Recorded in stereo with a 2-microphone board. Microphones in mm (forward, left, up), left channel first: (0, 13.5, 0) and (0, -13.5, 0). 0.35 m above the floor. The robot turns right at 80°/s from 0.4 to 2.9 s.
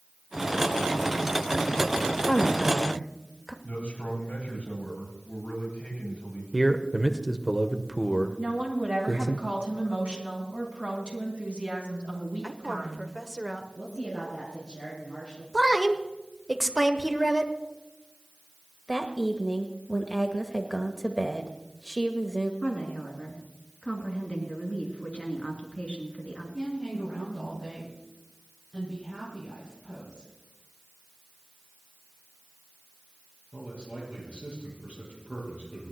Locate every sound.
2.3 s a woman speaking: 15° left (ahead or behind), 1.2 m; by 3.5 s 5° right (ahead or behind), 1.2 m
3.6 s a man speaking: 55° left (ahead or behind), 7 m
6.5 s a man speaking: 5° right (ahead or behind), 1.0 m
8.4 s a woman speaking: 60° right (ahead or behind), 3.5 m
12.4 s a woman speaking: 20° right (ahead or behind), 1.2 m
13.8 s a woman speaking: 10° left (ahead or behind), 6 m
15.5 s a woman speaking: 5° right (ahead or behind), 1.3 m
18.9 s a woman speaking: 10° right (ahead or behind), 1.0 m
22.6 s a woman speaking: 40° left (ahead or behind), 3.5 m
26.5 s a woman speaking: 5° right (ahead or behind), 6.5 m
33.5 s a man speaking: 65° right (ahead or behind), 8 m